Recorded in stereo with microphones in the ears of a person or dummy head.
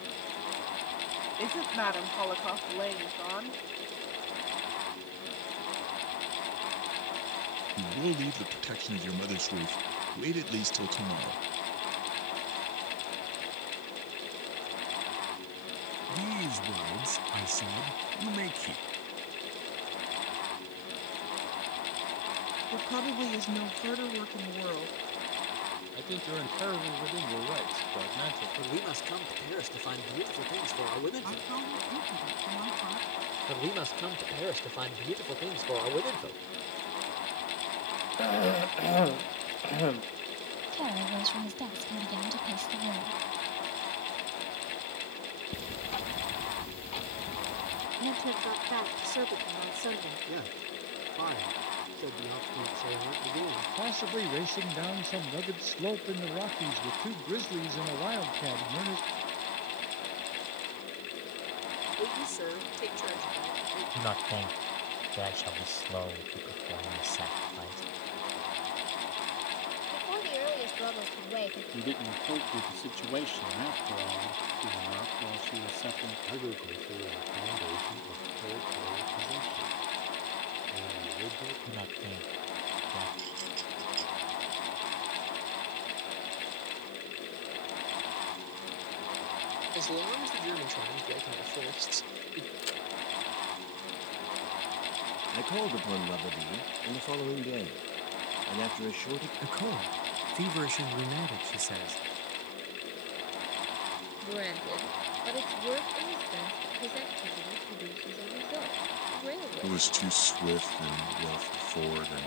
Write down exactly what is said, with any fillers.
Isn't Madam Holocaust laying gone? We will leave the protection of your mother's roof. Wait at least till tomorrow. These words, I said, you may keep. There probably is no harder work in the world. I think you're entirely within your rights, pragmatically. We must come to Paris to find beautiful things for our women. I found it difficult for my part. But we must come to Paris to find beautiful things for our women folk. Terry rose from his desk and began to pace the room. Ned got back to Surbiton on Sunday. Yeah, fine, said the obstinate sailor again. Possibly racing down some rugged slope in the Rockies with two grizzlies and a wildcat in earnest. Will you, sir, take charge of that? Do not think that I shall be slow to perform the sacrifice. Before the earliest rebels could wake, you didn't cope with the situation after all, she remarked while she was suffering agriculture in the foundation of territorial possession. And the original do not think that as long as the German tribes break into forests, it... I called upon Labadie on the following day, and after a short... A cold, feverish and rheumatic, she says. Granted, but it's work in the sense that his activity produces a result. Railway. It was too swift and rough to ford and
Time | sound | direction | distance
1.4 | a woman speaking | 10° left (ahead or behind) | ?
7.8 | a man speaking | 65° right (ahead or behind) | ?
16.1 | a man speaking | 50° right (ahead or behind) | ?
22.7 | a woman speaking | 60° left (ahead or behind) | ?
25.9 | a man speaking | 20° right (ahead or behind) | ?
28.6 | a man speaking | 65° left (ahead or behind) | ?
31.2 | a woman speaking | 65° right (ahead or behind) | ?
33.5 | a man speaking | 10° right (ahead or behind) | ?
38.2 | a cough | 35° left (ahead or behind) | ?
40.7 | a woman speaking | 25° right (ahead or behind) | ?
45.5 | ticking | 35° left (ahead or behind) | ?
48.0 | a woman speaking | 80° right | ?
50.3 | a man speaking | 70° right (ahead or behind) | ?
53.8 | a man speaking | 10° right (ahead or behind) | ?
62.0 | a woman speaking | 50° left (ahead or behind) | ?
63.9 | a man speaking | 20° left (ahead or behind) | ?
69.9 | a woman speaking | 40° left (ahead or behind) | ?
71.7 | a man speaking | 35° left (ahead or behind) | ?
76.3 | a man speaking | 5° right (ahead or behind) | ?
81.7 | a man speaking | 30° right (ahead or behind) | ?
83.2 | dishes clattering | 80° right | ?
89.7 | a man speaking | 50° right (ahead or behind) | ?
92.6 | a crack | 35° left (ahead or behind) | ?
95.3 | a man speaking | 40° left (ahead or behind) | ?
99.4 | a man speaking | 65° right (ahead or behind) | ?
104.2 | a woman speaking | 5° right (ahead or behind) | ?
109.6 | a man speaking | 70° left (ahead or behind) | ?